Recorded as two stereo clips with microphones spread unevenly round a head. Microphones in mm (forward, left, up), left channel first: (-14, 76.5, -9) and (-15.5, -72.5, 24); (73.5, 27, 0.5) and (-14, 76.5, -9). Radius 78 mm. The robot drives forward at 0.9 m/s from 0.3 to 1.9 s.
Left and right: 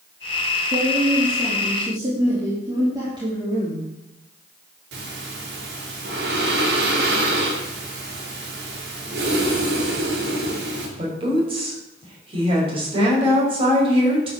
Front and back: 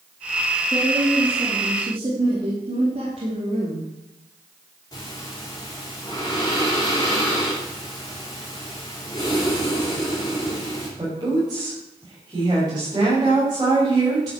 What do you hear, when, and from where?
0.7 s a woman speaking: 140° right, 2.5 m; by 3.9 s 155° right, 3.5 m
4.9 s breathing: 95° right, 4 m
11.0 s a woman speaking: 145° right, 5.5 m